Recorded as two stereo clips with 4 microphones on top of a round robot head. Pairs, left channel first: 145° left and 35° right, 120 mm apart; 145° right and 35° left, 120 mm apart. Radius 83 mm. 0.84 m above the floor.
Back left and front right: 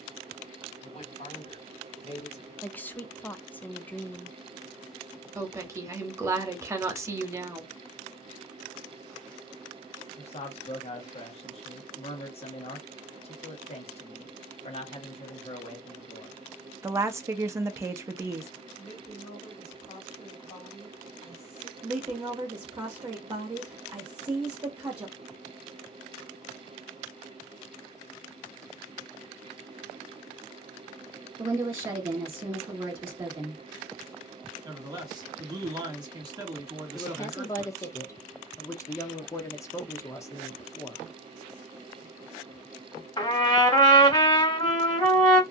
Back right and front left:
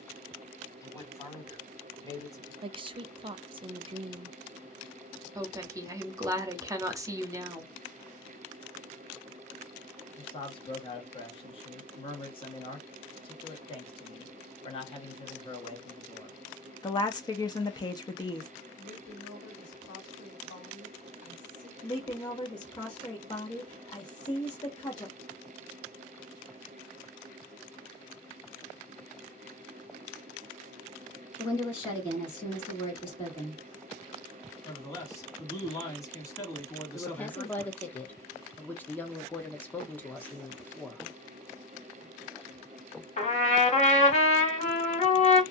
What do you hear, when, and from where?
0.8 s a woman speaking: 155° left, 1.7 m
2.6 s a woman speaking: 70° left, 0.6 m
5.3 s a woman speaking: 5° left, 1.0 m
10.2 s a man speaking: 175° left, 1.2 m
16.8 s a woman speaking: 95° right, 0.6 m
18.8 s a woman speaking: 160° right, 1.6 m
21.8 s a woman speaking: 90° right, 1.1 m
31.4 s a woman speaking: 90° right, 1.5 m
34.6 s a man speaking: 85° right, 1.5 m
36.9 s a woman speaking: 155° left, 0.6 m
43.2 s a trumpet: 165° right, 1.9 m